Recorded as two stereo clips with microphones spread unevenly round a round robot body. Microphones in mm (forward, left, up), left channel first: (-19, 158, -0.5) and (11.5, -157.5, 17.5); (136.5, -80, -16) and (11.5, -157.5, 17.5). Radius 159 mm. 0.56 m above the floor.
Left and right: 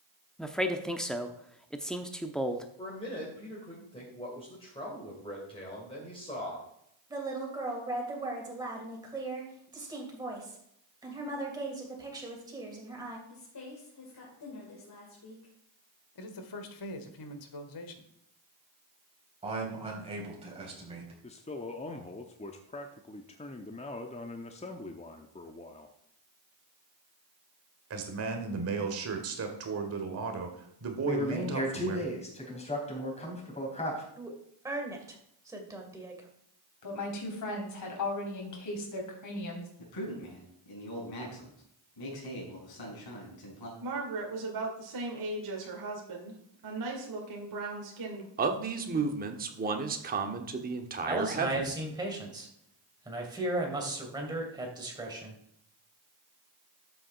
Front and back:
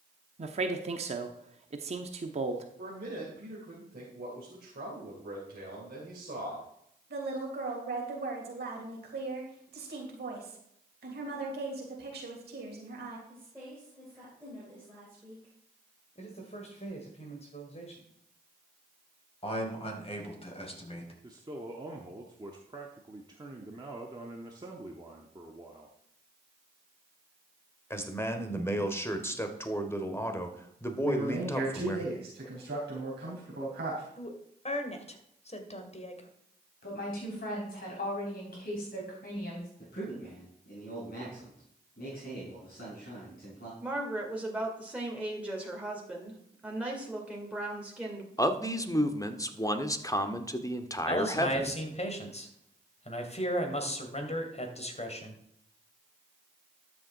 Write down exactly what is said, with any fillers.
I'm afraid to think so. It seems too bold. The little girl read the words aloud in a clear, distinct voice, and her mother gazed at the picture with tears in her eyes. His face has got thinner this last week. It is the first phase of human civilization. I'm unable to estimate. His fellow Umholtz was practically turning them out on an assembly line for a while. As the man in the mail shirt stepped toward little Otto, the boy we leaped up from two where days to construct a more comfortable craft. To earn it, said Don Diego. But my two friends had already encased their craniums. The prudent man, in the old maxims, makes hay while the sun shines in plum. Margaret was about the same age as her husband, a nice-looking, brown-skinned... Of these movements, one is common to the entire Alice heaven. I have seen patience, and I fear I must surrender at discretion.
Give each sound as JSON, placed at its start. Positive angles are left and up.
{"t": 0.4, "sound": "a man speaking", "azimuth_deg": 180, "distance_m": 0.8}
{"t": 2.8, "sound": "a man speaking", "azimuth_deg": 170, "distance_m": 2.5}
{"t": 7.1, "sound": "a woman speaking", "azimuth_deg": -165, "distance_m": 3.0}
{"t": 13.3, "sound": "a woman speaking", "azimuth_deg": 125, "distance_m": 2.5}
{"t": 16.1, "sound": "a man speaking", "azimuth_deg": 85, "distance_m": 1.6}
{"t": 19.4, "sound": "a man speaking", "azimuth_deg": -10, "distance_m": 4.0}
{"t": 21.2, "sound": "a man speaking", "azimuth_deg": 145, "distance_m": 0.7}
{"t": 27.9, "sound": "a man speaking", "azimuth_deg": -40, "distance_m": 1.7}
{"t": 31.1, "sound": "a man speaking", "azimuth_deg": 165, "distance_m": 3.5}
{"t": 34.2, "sound": "a woman speaking", "azimuth_deg": -5, "distance_m": 2.5}
{"t": 36.8, "sound": "a woman speaking", "azimuth_deg": 65, "distance_m": 4.0}
{"t": 39.8, "sound": "a man speaking", "azimuth_deg": 80, "distance_m": 4.5}
{"t": 43.8, "sound": "a woman speaking", "azimuth_deg": -60, "distance_m": 2.5}
{"t": 48.4, "sound": "a man speaking", "azimuth_deg": -25, "distance_m": 1.3}
{"t": 51.1, "sound": "a man speaking", "azimuth_deg": -5, "distance_m": 2.5}